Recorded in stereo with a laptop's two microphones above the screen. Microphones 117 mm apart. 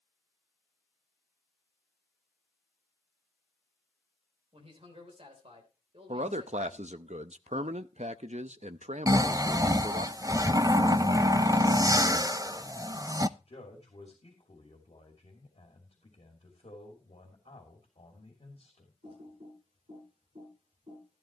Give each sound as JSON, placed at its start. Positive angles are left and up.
{"t": 4.5, "sound": "a man speaking", "side_deg": -55, "distance_m": 3.0}
{"t": 6.1, "sound": "a man speaking", "side_deg": -75, "distance_m": 0.7}
{"t": 9.1, "sound": "snoring", "side_deg": -30, "distance_m": 0.5}
{"t": 13.4, "sound": "a man speaking", "side_deg": 60, "distance_m": 2.5}
{"t": 19.0, "sound": "typing on a keyboard", "side_deg": -55, "distance_m": 6.5}